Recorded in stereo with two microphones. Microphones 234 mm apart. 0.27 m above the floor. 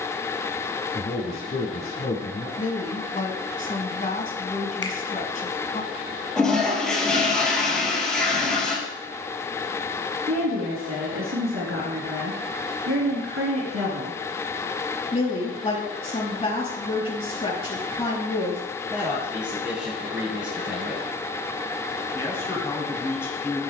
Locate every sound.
0.9 s a man speaking: 40° left (ahead or behind), 2.5 m
2.6 s a woman speaking: 35° left (ahead or behind), 1.9 m
4.8 s a finger snap: 65° left (ahead or behind), 1.9 m
6.4 s a toilet flushing: centre (ahead or behind), 2.5 m
10.3 s a woman speaking: 70° right (ahead or behind), 3.5 m
15.1 s a woman speaking: 25° left (ahead or behind), 5.5 m
18.9 s a man speaking: 5° right (ahead or behind), 2.5 m
22.1 s a man speaking: 10° left (ahead or behind), 2 m